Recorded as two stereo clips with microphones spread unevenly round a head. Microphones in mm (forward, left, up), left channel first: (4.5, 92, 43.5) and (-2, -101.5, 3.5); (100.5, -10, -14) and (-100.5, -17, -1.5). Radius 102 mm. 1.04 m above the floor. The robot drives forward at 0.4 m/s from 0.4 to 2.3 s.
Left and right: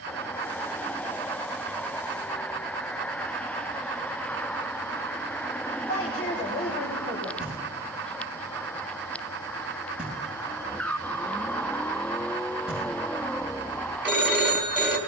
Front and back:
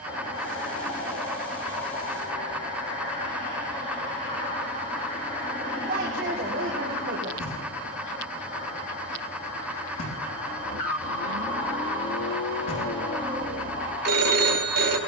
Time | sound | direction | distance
5.9 | a woman speaking | 135° left | 3.5 m
7.4 | knocking | 10° right | 5 m
14.0 | a phone ringing | straight behind | 2.5 m